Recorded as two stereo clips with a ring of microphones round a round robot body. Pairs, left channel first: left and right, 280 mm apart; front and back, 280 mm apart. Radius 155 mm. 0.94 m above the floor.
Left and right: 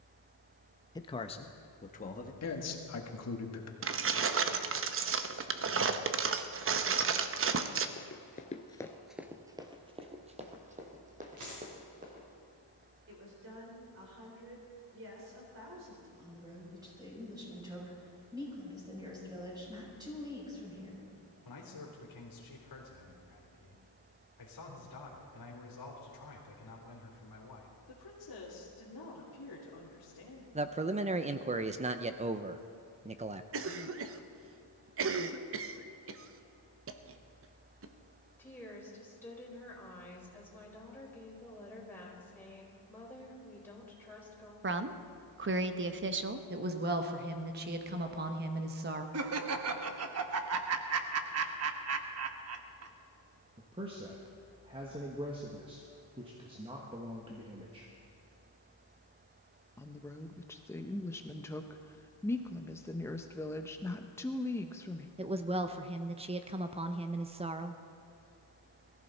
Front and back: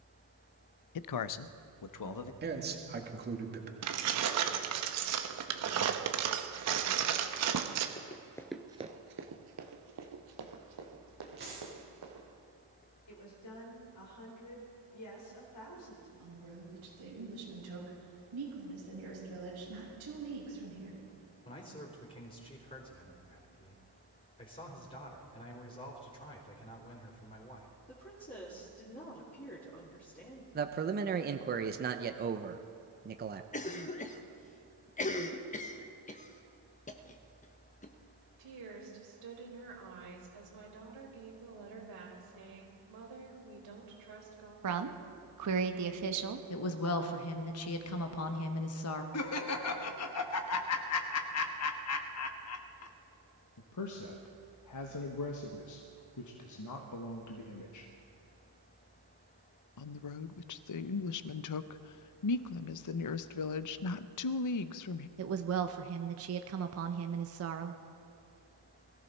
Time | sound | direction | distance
0.9 | a man speaking | 10° left | 0.6 m
2.4 | a man speaking | 125° left | 1.8 m
3.8 | keys jangling | 140° right | 0.9 m
8.0 | running footsteps | 50° left | 1.2 m
11.4 | a dropped coin | 120° right | 7 m
13.1 | a woman speaking | 35° right | 4 m
16.2 | a woman speaking | 165° right | 7.5 m
21.4 | a man speaking | 65° left | 4 m
27.9 | a woman speaking | 60° left | 3 m
30.6 | a man speaking | 145° right | 0.7 m
33.5 | a cough | 60° right | 1.0 m
38.4 | a woman speaking | 175° left | 5 m
44.6 | a woman speaking | 140° right | 1.1 m
46.5 | a woman speaking | 35° right | 1.1 m
49.1 | laughter | 45° right | 1.1 m
53.6 | a man speaking | 15° right | 1.1 m
59.8 | a woman speaking | 10° left | 0.6 m
65.2 | a woman speaking | 155° right | 0.7 m